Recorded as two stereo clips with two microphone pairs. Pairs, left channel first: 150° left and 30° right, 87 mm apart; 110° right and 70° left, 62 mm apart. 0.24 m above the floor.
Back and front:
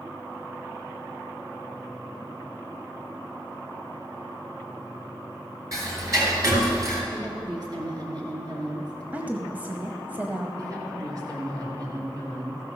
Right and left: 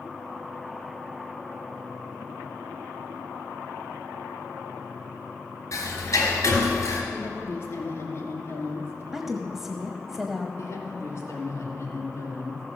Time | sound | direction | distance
5.7 | ticking | 80° right | 4 m
7.1 | a woman speaking | 65° right | 3.5 m
9.1 | a woman speaking | 5° right | 0.9 m
10.6 | a woman speaking | 70° right | 3 m